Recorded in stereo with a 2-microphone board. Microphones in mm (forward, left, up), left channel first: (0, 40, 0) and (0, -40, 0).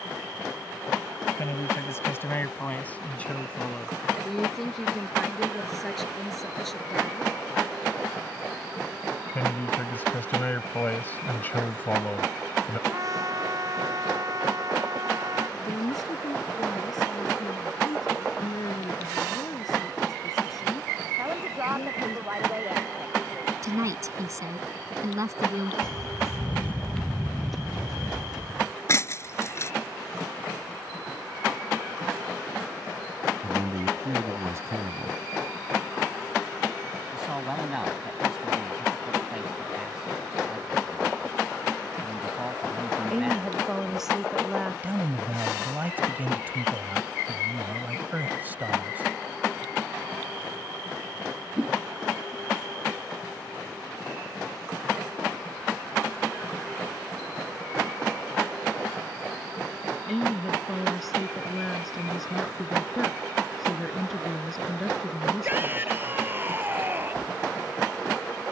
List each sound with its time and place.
1.4 s a man speaking: 40° left (ahead or behind); by 3.9 s 10° left (ahead or behind)
4.2 s a woman speaking: 5° left (ahead or behind)
9.3 s a man speaking: 25° left (ahead or behind)
12.9 s a trumpet: 50° right (ahead or behind)
15.6 s a woman speaking: 55° left (ahead or behind)
21.2 s a woman speaking: 25° right (ahead or behind)
23.6 s a woman speaking: 45° right (ahead or behind)
25.8 s footsteps: 65° left (ahead or behind); by 28.7 s 10° right (ahead or behind)
28.9 s breaking glass: 35° left (ahead or behind)
33.4 s a man speaking: 40° right (ahead or behind)
37.1 s a man speaking: 10° right (ahead or behind)
43.1 s a woman speaking: 5° right (ahead or behind)
44.8 s a man speaking: 25° right (ahead or behind)
51.6 s a whoosh: 10° right (ahead or behind)
60.1 s a woman speaking: centre (ahead or behind)
65.4 s a shout: 25° right (ahead or behind)